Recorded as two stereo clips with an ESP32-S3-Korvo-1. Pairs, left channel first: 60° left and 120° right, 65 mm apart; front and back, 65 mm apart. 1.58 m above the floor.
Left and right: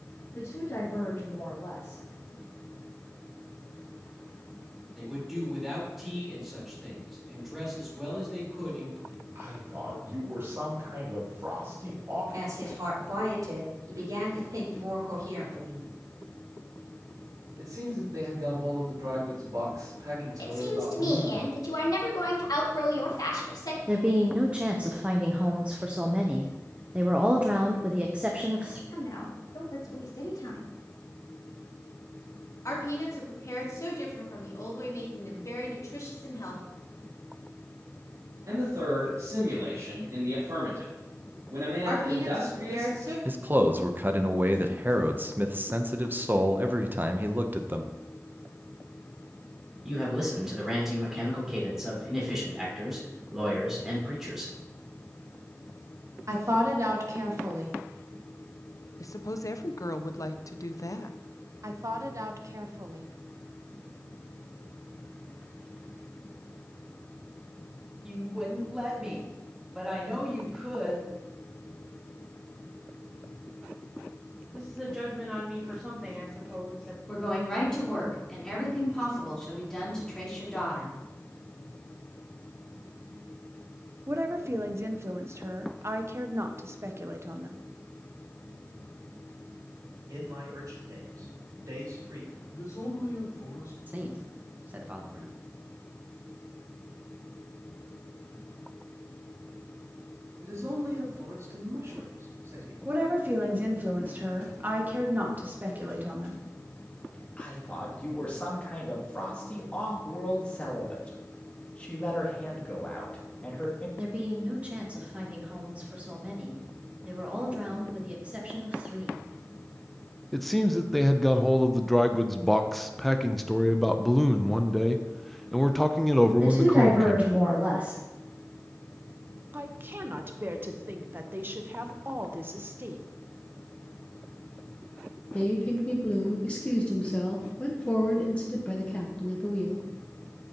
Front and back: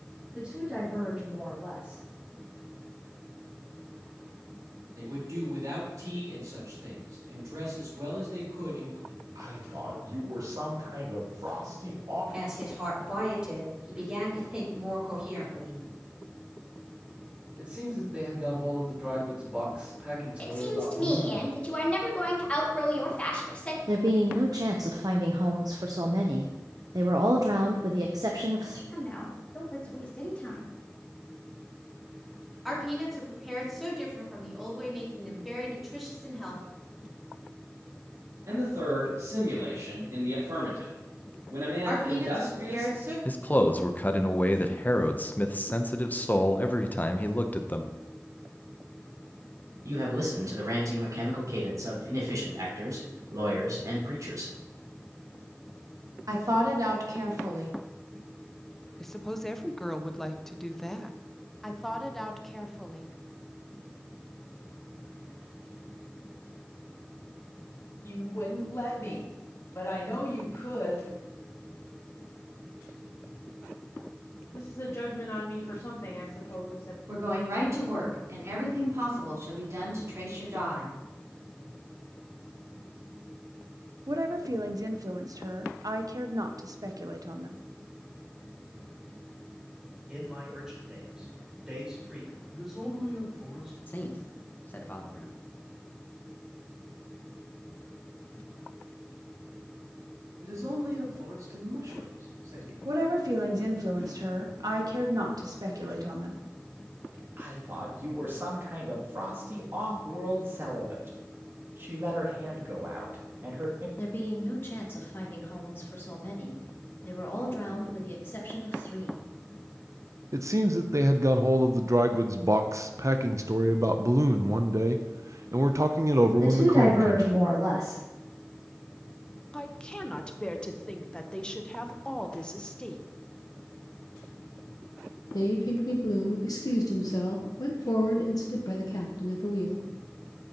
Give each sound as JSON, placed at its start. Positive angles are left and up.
{"t": 0.3, "sound": "a woman speaking", "azimuth_deg": 105, "distance_m": 2.5}
{"t": 5.0, "sound": "a man speaking", "azimuth_deg": 150, "distance_m": 4.0}
{"t": 9.1, "sound": "a man speaking", "azimuth_deg": -170, "distance_m": 3.0}
{"t": 12.3, "sound": "a woman speaking", "azimuth_deg": -110, "distance_m": 4.0}
{"t": 17.6, "sound": "a man speaking", "azimuth_deg": -110, "distance_m": 4.0}
{"t": 20.4, "sound": "a woman speaking", "azimuth_deg": 70, "distance_m": 2.0}
{"t": 23.9, "sound": "a woman speaking", "azimuth_deg": 170, "distance_m": 0.7}
{"t": 28.9, "sound": "a woman speaking", "azimuth_deg": 65, "distance_m": 2.5}
{"t": 32.6, "sound": "a woman speaking", "azimuth_deg": 90, "distance_m": 3.0}
{"t": 38.5, "sound": "a man speaking", "azimuth_deg": -145, "distance_m": 3.0}
{"t": 41.9, "sound": "a woman speaking", "azimuth_deg": -130, "distance_m": 3.0}
{"t": 43.2, "sound": "a man speaking", "azimuth_deg": -65, "distance_m": 0.7}
{"t": 49.8, "sound": "a man speaking", "azimuth_deg": 155, "distance_m": 4.5}
{"t": 56.3, "sound": "a woman speaking", "azimuth_deg": -155, "distance_m": 1.7}
{"t": 59.0, "sound": "a woman speaking", "azimuth_deg": 85, "distance_m": 0.6}
{"t": 61.6, "sound": "a woman speaking", "azimuth_deg": -90, "distance_m": 0.9}
{"t": 68.0, "sound": "a woman speaking", "azimuth_deg": -40, "distance_m": 3.0}
{"t": 74.5, "sound": "a woman speaking", "azimuth_deg": -35, "distance_m": 2.5}
{"t": 77.1, "sound": "a woman speaking", "azimuth_deg": 140, "distance_m": 4.0}
{"t": 84.1, "sound": "a woman speaking", "azimuth_deg": -165, "distance_m": 0.8}
{"t": 90.1, "sound": "a man speaking", "azimuth_deg": -100, "distance_m": 4.0}
{"t": 92.5, "sound": "a man speaking", "azimuth_deg": 90, "distance_m": 4.5}
{"t": 93.9, "sound": "a man speaking", "azimuth_deg": -60, "distance_m": 1.3}
{"t": 100.4, "sound": "a man speaking", "azimuth_deg": -155, "distance_m": 3.0}
{"t": 102.8, "sound": "a woman speaking", "azimuth_deg": 180, "distance_m": 1.8}
{"t": 107.1, "sound": "a man speaking", "azimuth_deg": 130, "distance_m": 2.5}
{"t": 114.0, "sound": "a woman speaking", "azimuth_deg": -55, "distance_m": 2.0}
{"t": 120.3, "sound": "a man speaking", "azimuth_deg": 150, "distance_m": 0.5}
{"t": 126.4, "sound": "a woman speaking", "azimuth_deg": 175, "distance_m": 4.0}
{"t": 129.5, "sound": "a woman speaking", "azimuth_deg": -75, "distance_m": 0.8}
{"t": 135.3, "sound": "a woman speaking", "azimuth_deg": -10, "distance_m": 1.0}